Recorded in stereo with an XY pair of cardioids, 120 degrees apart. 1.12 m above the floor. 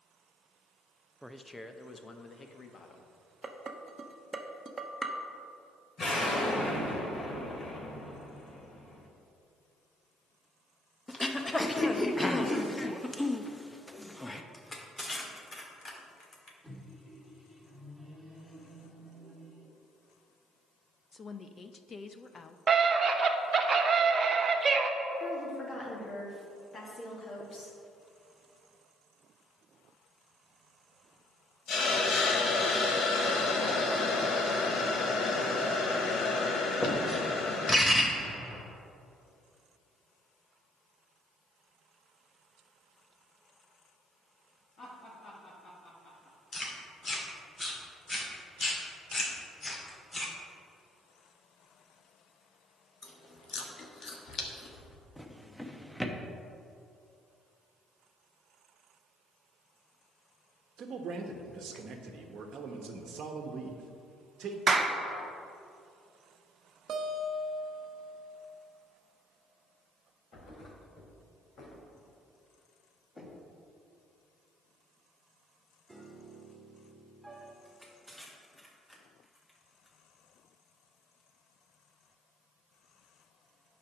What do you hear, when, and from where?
1.2 s a man speaking: 5° right, 0.6 m; by 3.1 s 40° left, 1.5 m
3.4 s dishes clattering: 30° right, 0.9 m
6.0 s an explosion: 35° left, 2.5 m
11.1 s throat clearing: 15° left, 0.7 m
14.5 s crushing: 30° left, 1.7 m
16.6 s a microwave: straight ahead, 2.5 m
21.1 s a woman speaking: 35° left, 0.6 m
22.7 s a scream: 35° right, 0.6 m
25.2 s a woman speaking: 35° left, 2.5 m
31.7 s a hiss: 50° left, 1.0 m
36.8 s writing: 5° left, 2 m
44.8 s laughter: 50° left, 1.8 m
46.5 s chewing: 30° left, 2 m
53.0 s chewing: 45° left, 1.4 m
55.2 s a drawer: straight ahead, 0.9 m
60.8 s a man speaking: 50° right, 1.2 m
64.7 s a clap: 30° right, 0.8 m
66.9 s a guitar: 50° right, 1.0 m
70.3 s a thud: 60° left, 2.5 m
73.2 s knocking: 20° left, 1.9 m
75.9 s a piano: 10° right, 1.9 m
77.7 s crushing: 15° left, 2 m